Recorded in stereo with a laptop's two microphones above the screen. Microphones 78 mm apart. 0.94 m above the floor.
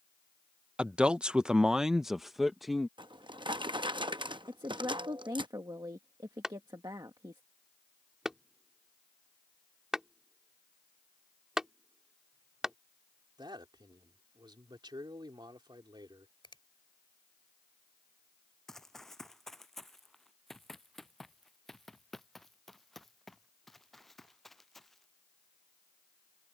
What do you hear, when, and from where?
0.8 s a man speaking: 10° right (ahead or behind); by 2.9 s centre (ahead or behind)
3.0 s a drawer: 85° right
4.5 s a woman speaking: 60° right (ahead or behind)
6.4 s a clap: 5° right (ahead or behind)
13.4 s a man speaking: 70° right (ahead or behind)
16.4 s a finger snap: 85° left
18.7 s running footsteps: 5° left (ahead or behind)